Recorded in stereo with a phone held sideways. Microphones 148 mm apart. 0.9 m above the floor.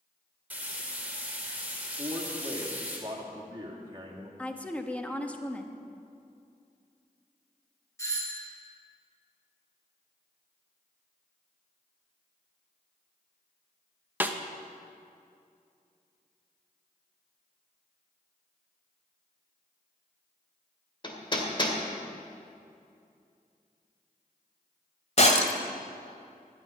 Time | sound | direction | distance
0.5 | frying | 10° right (ahead or behind) | 2.5 m
2.0 | a man speaking | 25° right (ahead or behind) | 2 m
4.4 | a woman speaking | 10° left (ahead or behind) | 1.2 m
8.0 | a doorbell | 20° left (ahead or behind) | 2 m
14.2 | a snare drum | 10° right (ahead or behind) | 0.9 m
21.0 | hammering | 35° left (ahead or behind) | 2.0 m
25.2 | breaking glass | 45° left (ahead or behind) | 1.2 m